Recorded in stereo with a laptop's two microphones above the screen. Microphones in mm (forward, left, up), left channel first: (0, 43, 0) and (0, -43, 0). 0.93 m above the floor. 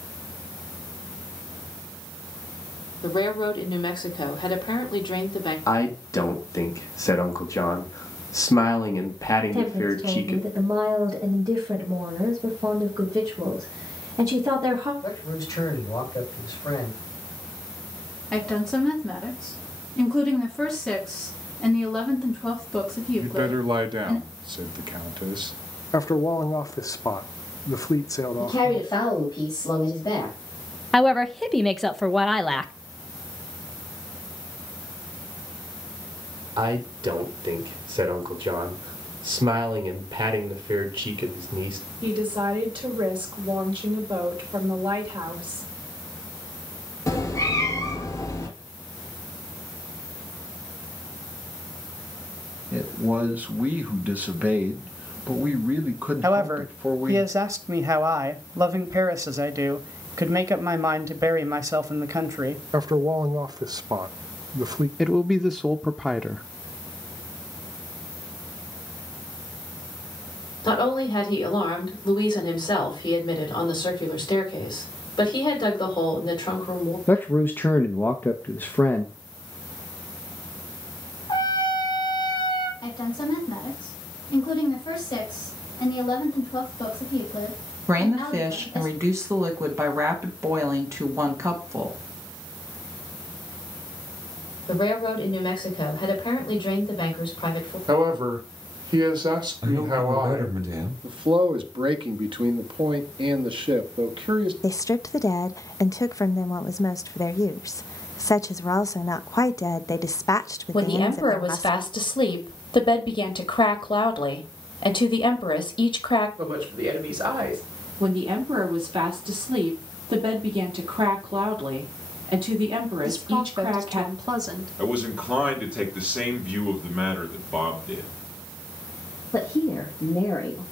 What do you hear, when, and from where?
3.0 s a woman speaking: 65° left (ahead or behind), 1.6 m
5.7 s a man speaking: 40° left (ahead or behind), 1.3 m
9.5 s a woman speaking: 50° right (ahead or behind), 2.5 m
15.0 s a man speaking: 40° left (ahead or behind), 4.5 m
18.3 s a woman speaking: 5° left (ahead or behind), 1.7 m
23.2 s a man speaking: 65° right (ahead or behind), 1.2 m
25.9 s a man speaking: 45° left (ahead or behind), 0.9 m
28.4 s a woman speaking: 40° left (ahead or behind), 4 m
30.9 s a woman speaking: centre (ahead or behind), 0.6 m
36.6 s a man speaking: 75° right (ahead or behind), 2.5 m
42.0 s a woman speaking: 75° right (ahead or behind), 3.5 m
47.1 s a cat meowing: 35° left (ahead or behind), 2.5 m
52.7 s a man speaking: 20° right (ahead or behind), 1.2 m
56.2 s a man speaking: 40° right (ahead or behind), 1.1 m
62.7 s a man speaking: 50° right (ahead or behind), 0.6 m
65.0 s a man speaking: 5° right (ahead or behind), 0.5 m
70.6 s a woman speaking: 55° left (ahead or behind), 4.5 m
77.1 s a man speaking: 25° left (ahead or behind), 0.7 m
81.3 s a trumpet: 60° left (ahead or behind), 3 m
82.8 s a woman speaking: 60° left (ahead or behind), 5 m
87.9 s a woman speaking: 35° right (ahead or behind), 1.5 m
94.7 s a woman speaking: 65° left (ahead or behind), 4 m
97.9 s a man speaking: 60° right (ahead or behind), 2.0 m
99.6 s a man speaking: 65° right (ahead or behind), 2.0 m
101.0 s a man speaking: 80° right, 1.4 m
104.6 s a woman speaking: 40° left (ahead or behind), 0.5 m
110.7 s a woman speaking: 75° left (ahead or behind), 1.7 m
116.4 s a woman speaking: 75° right (ahead or behind), 3.5 m
118.0 s a woman speaking: 85° right, 2 m
123.0 s a woman speaking: 50° right (ahead or behind), 1.5 m
124.8 s a man speaking: 15° right (ahead or behind), 2 m
129.3 s a woman speaking: 30° left (ahead or behind), 1.6 m